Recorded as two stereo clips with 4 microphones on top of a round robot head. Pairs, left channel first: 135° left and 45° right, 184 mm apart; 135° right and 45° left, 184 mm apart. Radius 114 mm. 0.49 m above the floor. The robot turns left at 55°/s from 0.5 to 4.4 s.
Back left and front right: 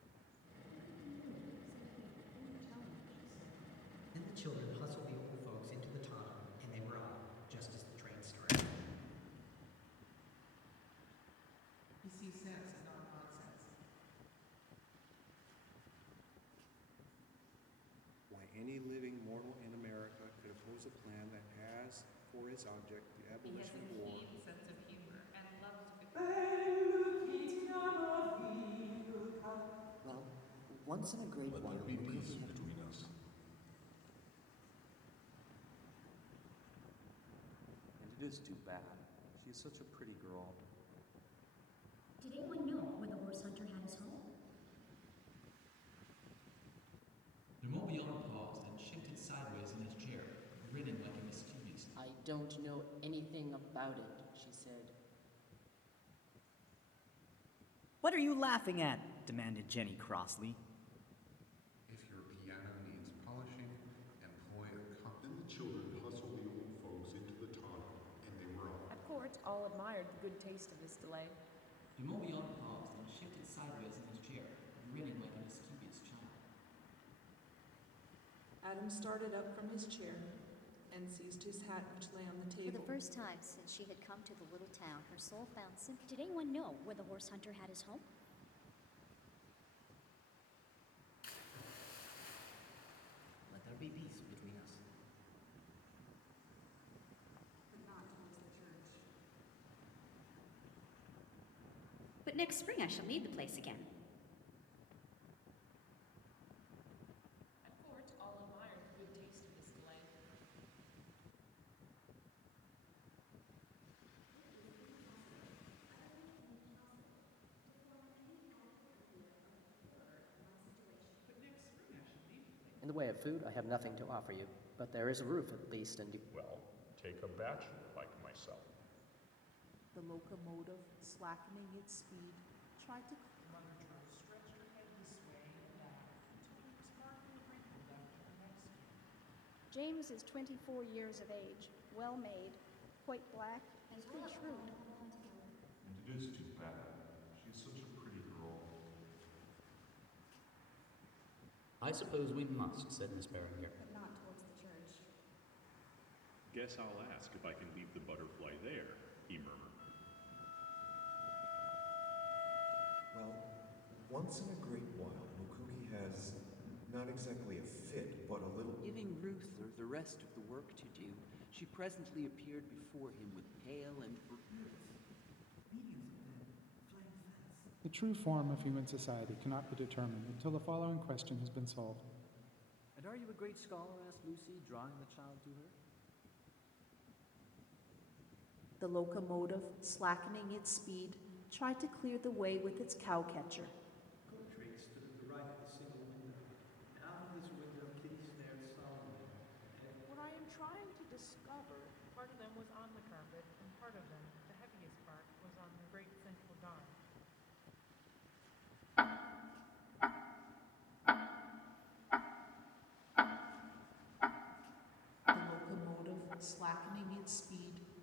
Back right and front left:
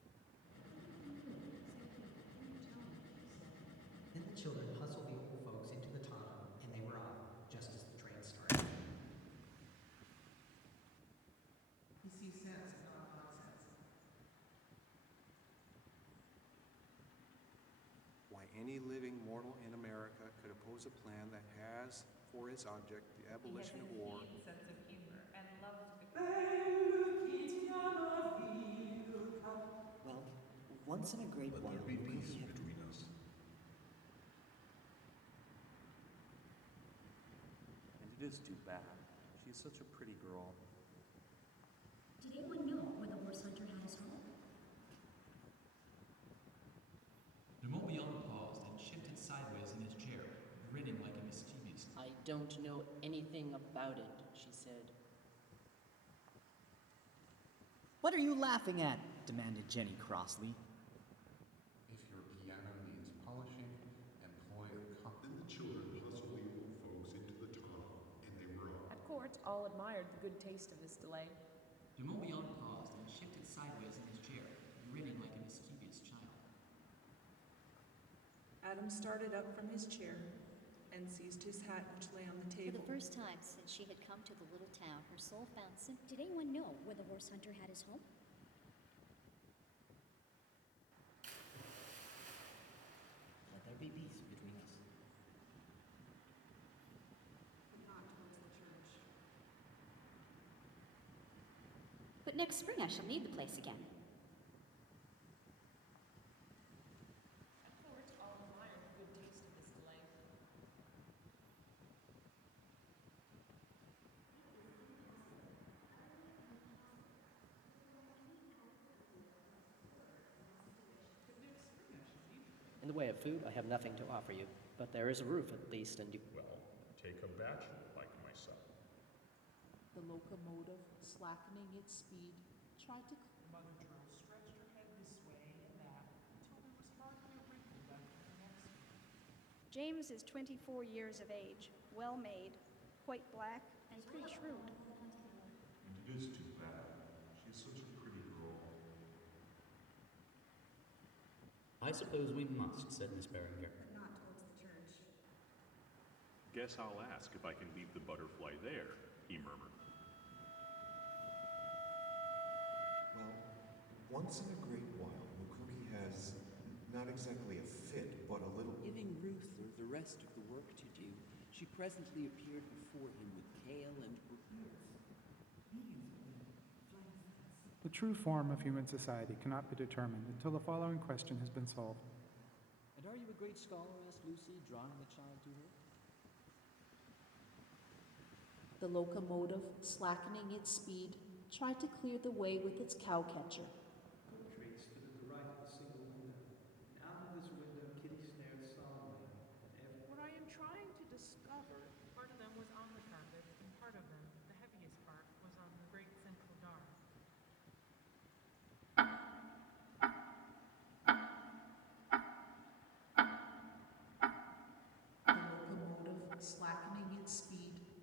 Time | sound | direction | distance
0.7 | a woman speaking | 25° right | 5.5 m
2.4 | a woman speaking | 130° right | 2.5 m
4.1 | a man speaking | 170° left | 6 m
8.5 | a door slam | 150° left | 0.9 m
12.0 | a woman speaking | straight behind | 4.5 m
18.3 | a man speaking | 45° right | 1.1 m
23.4 | a woman speaking | 145° left | 3 m
26.1 | dripping | 30° left | 5 m
30.0 | a man speaking | 10° left | 1.7 m
31.5 | a man speaking | 165° right | 3 m
38.0 | a man speaking | 5° right | 1.3 m
42.2 | a woman speaking | 145° right | 5.5 m
47.6 | a man speaking | 10° left | 3.5 m
52.0 | a woman speaking | 10° left | 1.5 m
58.0 | a man speaking | 75° left | 0.7 m
61.9 | a man speaking | 105° left | 3.5 m
65.2 | a man speaking | 160° right | 5 m
68.9 | a woman speaking | straight ahead | 1.2 m
72.0 | a man speaking | 15° left | 5 m
78.6 | a woman speaking | 15° left | 2 m
82.7 | a woman speaking | 70° left | 1.1 m
86.1 | a woman speaking | 140° right | 0.9 m
91.2 | a splash | 95° left | 4.5 m
93.5 | a man speaking | 170° left | 3.5 m
97.7 | a woman speaking | 30° left | 4.5 m
102.3 | a woman speaking | 105° left | 1.4 m
107.6 | a woman speaking | 90° left | 3.5 m
114.3 | a woman speaking | 165° left | 6.5 m
121.3 | a woman speaking | 130° left | 10 m
122.8 | a man speaking | 15° left | 0.9 m
126.3 | a man speaking | 130° right | 2 m
129.9 | a woman speaking | 110° right | 0.9 m
133.4 | a woman speaking | 90° left | 4 m
139.7 | a woman speaking | 135° left | 0.8 m
143.9 | a woman speaking | 150° right | 4 m
145.8 | a man speaking | 55° left | 5.5 m
151.8 | a man speaking | 100° right | 1.5 m
153.8 | a woman speaking | 165° right | 4 m
156.5 | a man speaking | 40° right | 1.0 m
159.8 | a flute | 90° left | 2 m
163.1 | a man speaking | 30° left | 2.5 m
168.8 | a woman speaking | 140° right | 0.9 m
174.5 | a man speaking | 125° left | 6 m
177.8 | a man speaking | 25° right | 0.7 m
183.0 | a man speaking | 150° right | 0.7 m
188.8 | a woman speaking | 160° right | 0.9 m
194.3 | a man speaking | 155° left | 7.5 m
200.1 | a woman speaking | 70° left | 1.3 m
202.2 | a woman speaking | 55° left | 2.0 m
209.0 | ticking | 50° left | 0.7 m
215.3 | a woman speaking | 175° right | 3.5 m